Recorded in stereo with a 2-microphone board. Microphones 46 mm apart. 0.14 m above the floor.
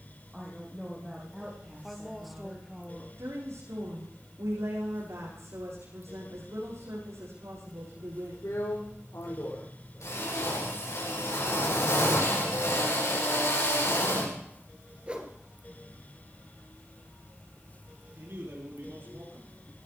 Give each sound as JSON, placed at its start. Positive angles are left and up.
{"t": 0.3, "sound": "a woman speaking", "side_deg": -10, "distance_m": 5.0}
{"t": 1.8, "sound": "a woman speaking", "side_deg": -5, "distance_m": 2.5}
{"t": 3.2, "sound": "a woman speaking", "side_deg": -80, "distance_m": 7.5}
{"t": 8.4, "sound": "a drill", "side_deg": 75, "distance_m": 7.0}
{"t": 15.1, "sound": "a whoosh", "side_deg": -20, "distance_m": 2.5}
{"t": 18.2, "sound": "a man speaking", "side_deg": -60, "distance_m": 4.0}